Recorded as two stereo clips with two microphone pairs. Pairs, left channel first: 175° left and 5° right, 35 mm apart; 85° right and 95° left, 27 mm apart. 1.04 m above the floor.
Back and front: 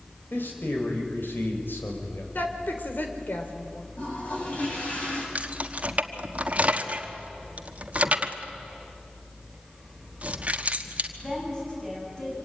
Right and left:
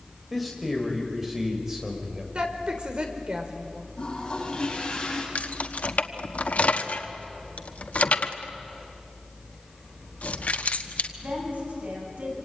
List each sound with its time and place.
0.3 s a man speaking: 175° right, 6 m; by 2.2 s 165° left, 5.5 m
2.4 s a woman speaking: 150° left, 3.5 m
4.0 s a toilet flushing: 140° right, 8 m
5.3 s keys jangling: 55° right, 1.3 m
11.2 s a woman speaking: 105° left, 9.5 m